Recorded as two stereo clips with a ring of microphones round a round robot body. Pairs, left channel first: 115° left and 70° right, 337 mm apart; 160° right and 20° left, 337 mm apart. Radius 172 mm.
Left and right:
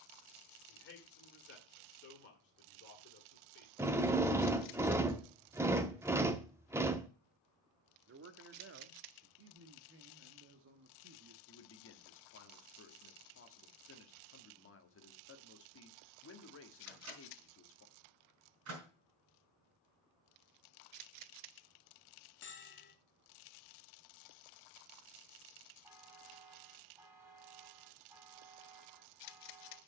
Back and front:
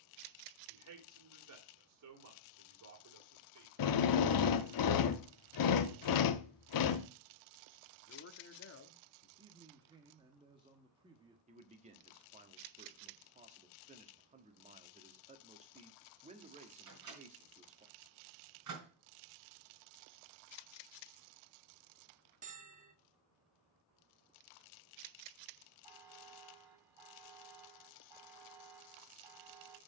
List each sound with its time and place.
0.7 s a man speaking: 55° left, 2.5 m
3.8 s a drill: 150° right, 0.6 m
8.1 s a man speaking: 115° right, 1.0 m
9.4 s a man speaking: 45° right, 1.0 m
11.5 s a man speaking: 85° left, 1.4 m
16.9 s a microwave: 20° right, 4 m
22.4 s a bell: 80° left, 1.2 m
25.8 s a buzzer: 15° left, 5.5 m